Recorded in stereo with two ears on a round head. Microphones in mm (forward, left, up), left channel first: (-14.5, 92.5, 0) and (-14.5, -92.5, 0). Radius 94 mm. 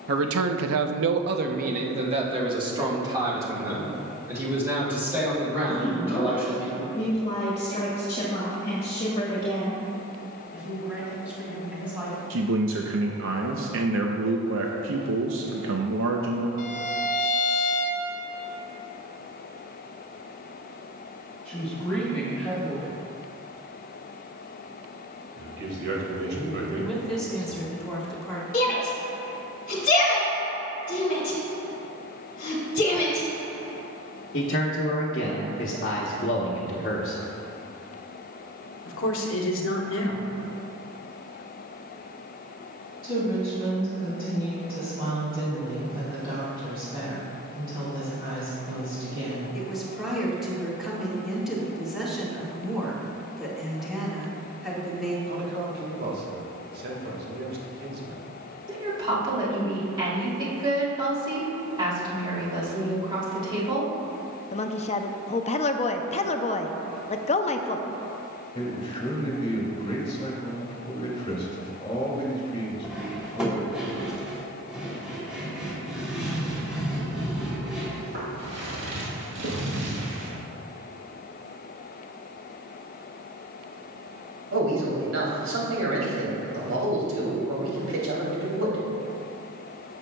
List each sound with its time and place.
0.1 s a man speaking: 55° right (ahead or behind), 0.7 m; by 6.7 s 5° right (ahead or behind), 4 m
5.7 s a woman speaking: 30° left (ahead or behind), 1.6 m
10.5 s a man speaking: 10° right (ahead or behind), 2.5 m
12.3 s a man speaking: 65° right (ahead or behind), 0.6 m
16.6 s a violin: 60° left (ahead or behind), 0.8 m
21.4 s a woman speaking: 10° left (ahead or behind), 3 m
25.4 s a man speaking: 50° right (ahead or behind), 1.7 m
26.8 s a woman speaking: 5° left (ahead or behind), 2.5 m
28.5 s a shout: 35° left (ahead or behind), 2 m
34.3 s a man speaking: 50° left (ahead or behind), 1.0 m
38.9 s a man speaking: 70° left (ahead or behind), 0.9 m
43.0 s a woman speaking: 25° right (ahead or behind), 2.5 m
49.5 s a woman speaking: centre (ahead or behind), 1.7 m
55.3 s a man speaking: 50° right (ahead or behind), 1.4 m
58.7 s a woman speaking: 25° right (ahead or behind), 2.5 m
64.5 s a woman speaking: 35° left (ahead or behind), 0.5 m
68.5 s a man speaking: 25° left (ahead or behind), 2 m
72.8 s cutlery clinking: 5° right (ahead or behind), 3 m
78.0 s footsteps: 50° right (ahead or behind), 3 m; by 80.3 s 60° right (ahead or behind), 2.5 m
84.5 s a man speaking: 65° right (ahead or behind), 2.5 m